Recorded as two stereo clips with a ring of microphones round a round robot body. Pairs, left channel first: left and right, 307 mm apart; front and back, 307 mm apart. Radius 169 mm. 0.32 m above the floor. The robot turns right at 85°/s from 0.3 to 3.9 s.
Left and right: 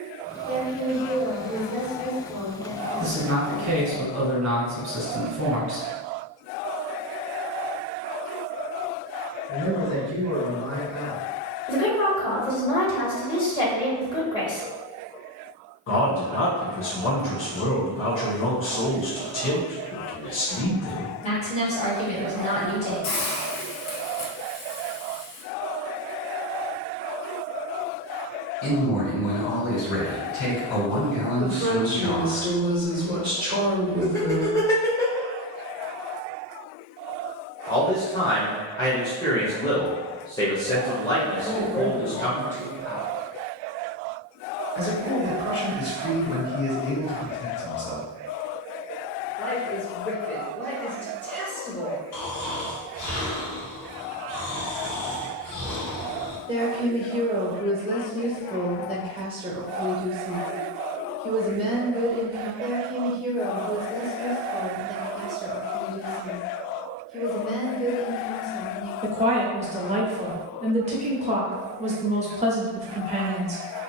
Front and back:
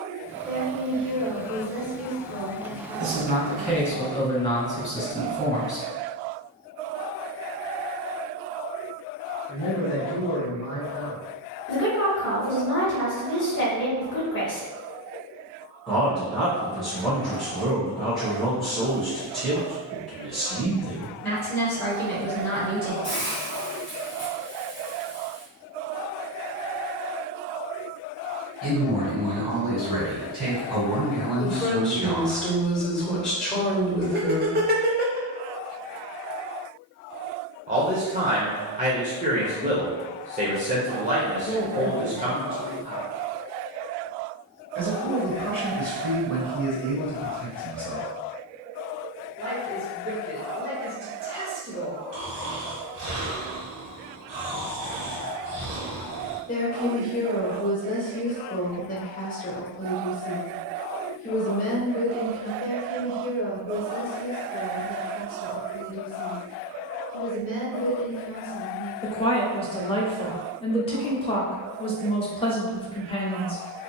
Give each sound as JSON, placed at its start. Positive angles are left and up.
{"t": 0.5, "sound": "a woman speaking", "azimuth_deg": 95, "distance_m": 1.9}
{"t": 3.0, "sound": "a man speaking", "azimuth_deg": -155, "distance_m": 1.6}
{"t": 9.5, "sound": "a man speaking", "azimuth_deg": 45, "distance_m": 1.5}
{"t": 11.7, "sound": "a woman speaking", "azimuth_deg": 25, "distance_m": 1.6}
{"t": 15.9, "sound": "a man speaking", "azimuth_deg": 90, "distance_m": 1.2}
{"t": 21.2, "sound": "a woman speaking", "azimuth_deg": 70, "distance_m": 1.4}
{"t": 23.0, "sound": "a hiss", "azimuth_deg": 85, "distance_m": 1.2}
{"t": 28.6, "sound": "a man speaking", "azimuth_deg": 105, "distance_m": 2.0}
{"t": 31.4, "sound": "a woman speaking", "azimuth_deg": -85, "distance_m": 1.5}
{"t": 34.0, "sound": "laughter", "azimuth_deg": 160, "distance_m": 0.9}
{"t": 37.7, "sound": "a man speaking", "azimuth_deg": 155, "distance_m": 0.9}
{"t": 41.4, "sound": "a woman speaking", "azimuth_deg": 15, "distance_m": 1.6}
{"t": 44.8, "sound": "a man speaking", "azimuth_deg": 80, "distance_m": 1.5}
{"t": 49.4, "sound": "a woman speaking", "azimuth_deg": 170, "distance_m": 1.4}
{"t": 52.1, "sound": "snoring", "azimuth_deg": 125, "distance_m": 1.4}
{"t": 56.5, "sound": "a woman speaking", "azimuth_deg": -35, "distance_m": 1.2}
{"t": 62.6, "sound": "a woman speaking", "azimuth_deg": 0, "distance_m": 1.2}
{"t": 69.0, "sound": "a woman speaking", "azimuth_deg": -50, "distance_m": 0.9}